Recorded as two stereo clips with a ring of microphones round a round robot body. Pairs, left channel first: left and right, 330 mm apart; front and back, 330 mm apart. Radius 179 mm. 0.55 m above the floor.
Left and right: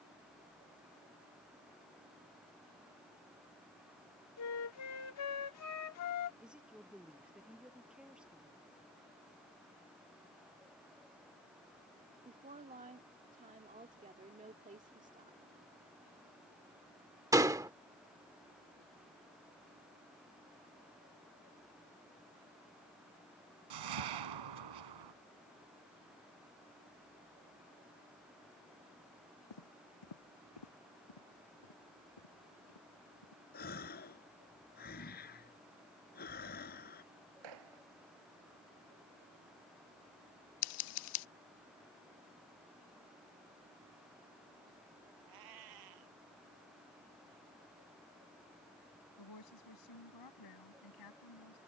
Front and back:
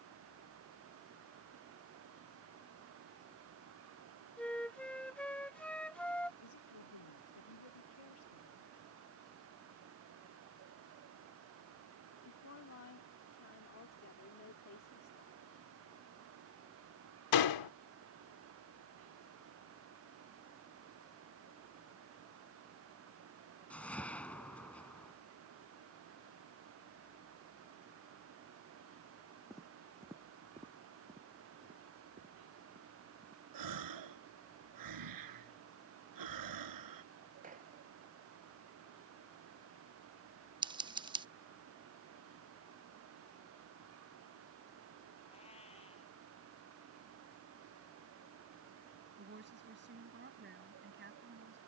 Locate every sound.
4.4 s a flute: 85° left
6.4 s a woman speaking: 5° right
12.2 s a woman speaking: 30° right
17.3 s a door slam: 10° right
23.7 s a whoosh: 85° right
29.5 s footsteps: 90° left; by 33.4 s 115° left
33.5 s a gasp: 155° left
37.4 s a gunshot: 110° right
40.6 s scissors: 105° left
45.3 s a cat meowing: 75° right
49.2 s a woman speaking: 125° left